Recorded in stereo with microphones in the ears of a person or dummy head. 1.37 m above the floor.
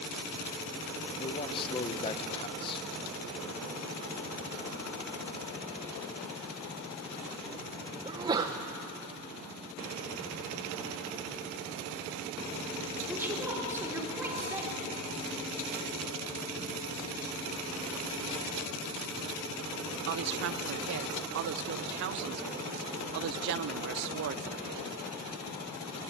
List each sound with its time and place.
1.2 s a man speaking: 25° left (ahead or behind), 1.1 m
8.1 s a sneeze: 25° right (ahead or behind), 0.8 m
13.1 s a woman speaking: 15° right (ahead or behind), 4 m
20.1 s a woman speaking: 65° right (ahead or behind), 0.7 m